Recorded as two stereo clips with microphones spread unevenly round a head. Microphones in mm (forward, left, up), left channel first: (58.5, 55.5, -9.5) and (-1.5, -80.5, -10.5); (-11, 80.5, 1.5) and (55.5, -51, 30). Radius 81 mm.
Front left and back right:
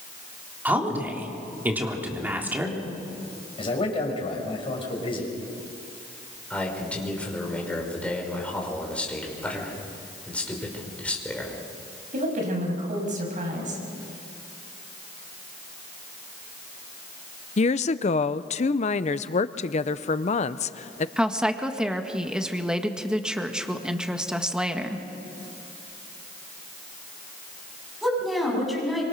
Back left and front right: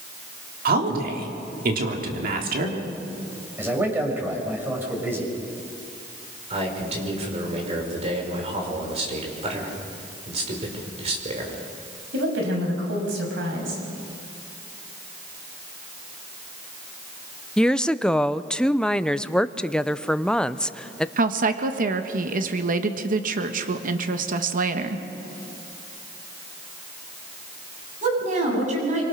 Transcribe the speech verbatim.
Holiday? Interrupted the master. As I went down the drive, my thoughts were busy. I continued for the remainder of the day in my hovel in a state of utter and stupid despair. He looked at him with a cold surprise. Years ago, two miners worked together for months. How psychotherapy is related to the church will interest us later.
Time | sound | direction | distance
0.7 | a woman speaking | 35° right | 3.5 m
3.6 | a man speaking | 10° left | 6 m
6.5 | a man speaking | 15° right | 6 m
12.1 | a woman speaking | 75° right | 7 m
17.6 | a woman speaking | 45° left | 0.7 m
21.2 | a woman speaking | 30° right | 1.6 m
28.0 | a woman speaking | 25° right | 8.5 m